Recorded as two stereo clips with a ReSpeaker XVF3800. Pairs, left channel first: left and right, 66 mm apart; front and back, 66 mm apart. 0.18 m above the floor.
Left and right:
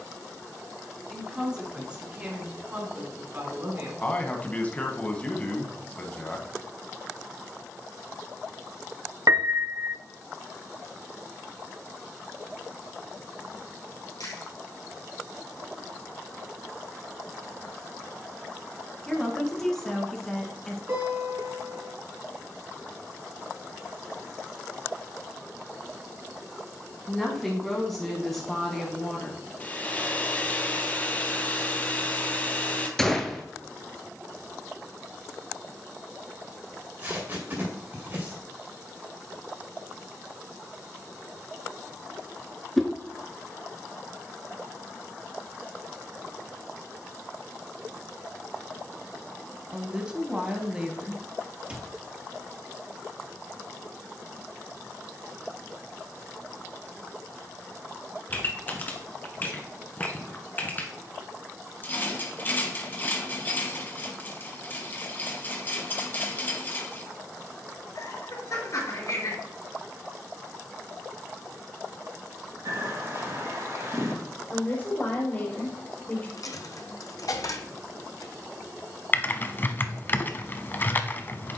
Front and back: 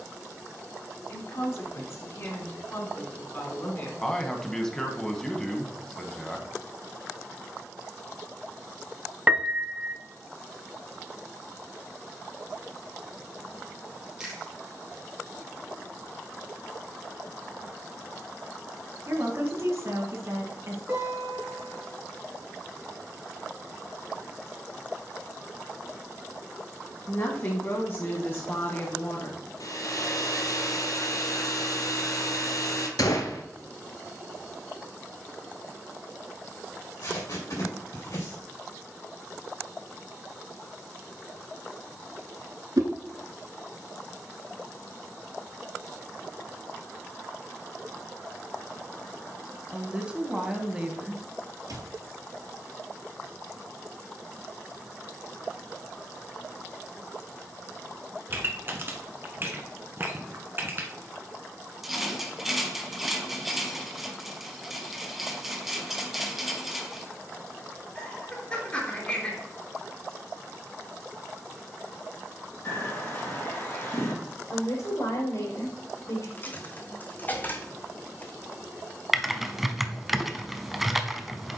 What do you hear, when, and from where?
1.1 s a woman speaking: 10° right, 2.5 m; by 3.9 s 50° right, 2.5 m
4.0 s a man speaking: 70° left, 1.2 m
9.3 s a piano: 110° right, 0.7 m
14.2 s chewing: 100° left, 3 m
19.1 s a woman speaking: 170° left, 1.5 m
20.9 s a guitar: 130° right, 3 m
27.1 s a woman speaking: 5° left, 1.2 m
29.6 s a hair dryer: 25° left, 1.0 m
33.0 s a gunshot: 5° left, 1.1 m
36.7 s tape being pulled: 35° right, 3.5 m
42.8 s a whoosh: 175° left, 1.0 m
49.7 s a woman speaking: 145° right, 1.1 m
51.7 s a cupboard door: 160° right, 1.4 m
58.3 s a pop: 140° left, 1.3 m
61.8 s a rattle: 100° left, 1.2 m
68.0 s laughter: 70° left, 3 m
72.7 s a bird: 50° right, 3 m
74.5 s a woman speaking: 30° left, 4 m
76.4 s a dropped coin: 60° left, 0.8 m
79.1 s typing on a keyboard: 100° left, 0.6 m